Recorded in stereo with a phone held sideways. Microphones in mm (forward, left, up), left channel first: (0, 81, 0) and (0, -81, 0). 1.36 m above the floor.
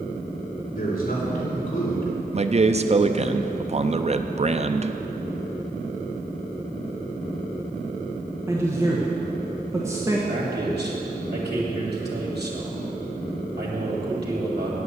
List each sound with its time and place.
0.7 s a man speaking: 60° left (ahead or behind), 4 m
2.3 s a man speaking: 40° right (ahead or behind), 0.5 m
8.5 s a man speaking: 15° right (ahead or behind), 1.1 m
10.3 s a man speaking: 85° right, 2.5 m